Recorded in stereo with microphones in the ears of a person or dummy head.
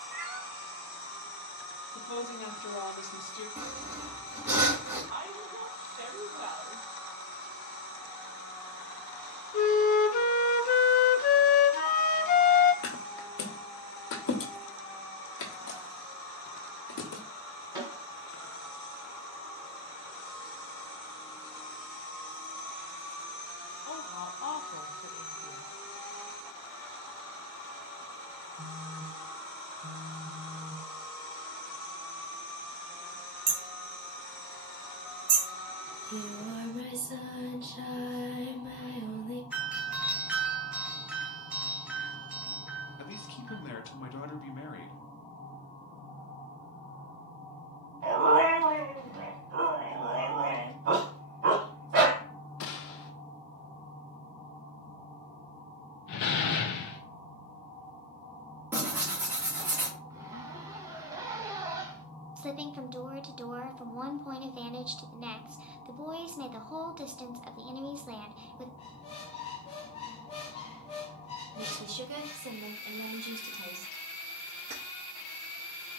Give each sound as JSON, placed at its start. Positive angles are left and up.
{"t": 0.1, "sound": "a cat meowing", "side_deg": -55, "distance_m": 0.7}
{"t": 1.9, "sound": "a woman speaking", "side_deg": 70, "distance_m": 1.2}
{"t": 3.6, "sound": "sawing", "side_deg": -15, "distance_m": 0.8}
{"t": 5.1, "sound": "a woman speaking", "side_deg": -45, "distance_m": 1.2}
{"t": 9.5, "sound": "a flute", "side_deg": 45, "distance_m": 0.5}
{"t": 12.8, "sound": "a thud", "side_deg": 70, "distance_m": 1.3}
{"t": 17.8, "sound": "a snare drum", "side_deg": -25, "distance_m": 2.0}
{"t": 23.9, "sound": "a woman speaking", "side_deg": 60, "distance_m": 0.6}
{"t": 28.6, "sound": "a phone buzzing", "side_deg": -10, "distance_m": 0.7}
{"t": 33.5, "sound": "hammering", "side_deg": -35, "distance_m": 1.1}
{"t": 35.9, "sound": "singing", "side_deg": -60, "distance_m": 1.8}
{"t": 39.5, "sound": "a doorbell", "side_deg": -5, "distance_m": 0.6}
{"t": 43.0, "sound": "a man speaking", "side_deg": 70, "distance_m": 1.0}
{"t": 48.0, "sound": "a dog barking", "side_deg": -60, "distance_m": 1.8}
{"t": 52.6, "sound": "a gunshot", "side_deg": 65, "distance_m": 0.6}
{"t": 56.1, "sound": "a door slam", "side_deg": 50, "distance_m": 0.6}
{"t": 58.7, "sound": "tearing paper", "side_deg": -10, "distance_m": 1.0}
{"t": 60.1, "sound": "a zipper", "side_deg": -15, "distance_m": 0.7}
{"t": 62.4, "sound": "a woman speaking", "side_deg": -5, "distance_m": 0.5}
{"t": 68.8, "sound": "a squeak", "side_deg": 25, "distance_m": 0.9}
{"t": 71.5, "sound": "a woman speaking", "side_deg": -65, "distance_m": 1.3}
{"t": 74.7, "sound": "keys jangling", "side_deg": -40, "distance_m": 1.4}